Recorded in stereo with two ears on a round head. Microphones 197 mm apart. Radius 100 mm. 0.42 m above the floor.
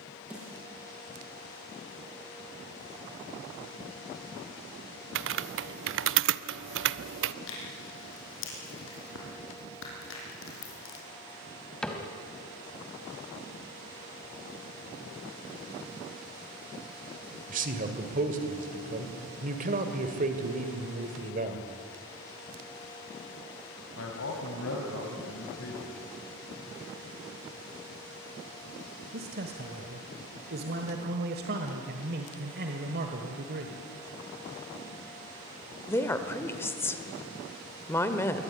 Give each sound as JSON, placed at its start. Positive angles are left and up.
{"t": 0.3, "sound": "a snare drum", "side_deg": -5, "distance_m": 9.0}
{"t": 5.2, "sound": "typing on a keyboard", "side_deg": -60, "distance_m": 0.5}
{"t": 7.5, "sound": "tearing paper", "side_deg": 65, "distance_m": 5.0}
{"t": 11.8, "sound": "a cupboard door", "side_deg": 5, "distance_m": 1.7}
{"t": 17.5, "sound": "a man speaking", "side_deg": -35, "distance_m": 2.0}
{"t": 24.0, "sound": "a man speaking", "side_deg": 60, "distance_m": 2.5}
{"t": 29.1, "sound": "a man speaking", "side_deg": -45, "distance_m": 1.5}
{"t": 35.9, "sound": "a woman speaking", "side_deg": 10, "distance_m": 1.4}